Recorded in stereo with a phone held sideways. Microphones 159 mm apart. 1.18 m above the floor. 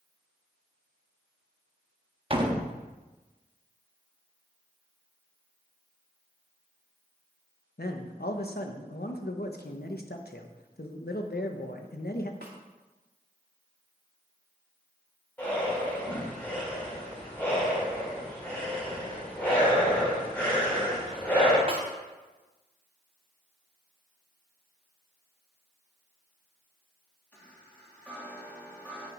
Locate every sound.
2.3 s a door slam: 35° right (ahead or behind), 1.0 m
7.8 s a man speaking: 80° left, 1.0 m
12.4 s a snare drum: 80° right, 1.9 m
15.4 s breathing: 10° left (ahead or behind), 3.5 m
21.7 s a snare drum: 40° right (ahead or behind), 3 m
27.3 s a chime: 5° left (ahead or behind), 3 m